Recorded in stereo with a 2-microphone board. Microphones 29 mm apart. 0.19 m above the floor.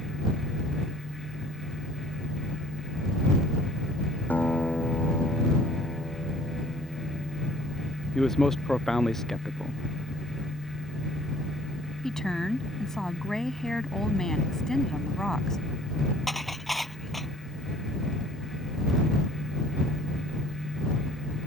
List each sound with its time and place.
4.3 s a guitar: 70° left (ahead or behind)
8.2 s a man speaking: 10° left (ahead or behind)
12.0 s a woman speaking: 20° left (ahead or behind)
16.3 s dishes clattering: 5° left (ahead or behind)